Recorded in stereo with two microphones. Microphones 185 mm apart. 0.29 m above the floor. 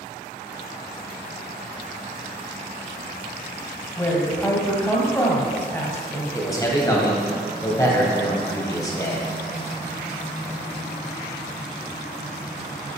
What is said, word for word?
Where did Piper come from? Asked Ingrid. It was heavy going, though better than on the previous day.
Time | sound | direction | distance
4.0 | a woman speaking | 15° left (ahead or behind) | 1.9 m
6.3 | a man speaking | 20° left (ahead or behind) | 1.9 m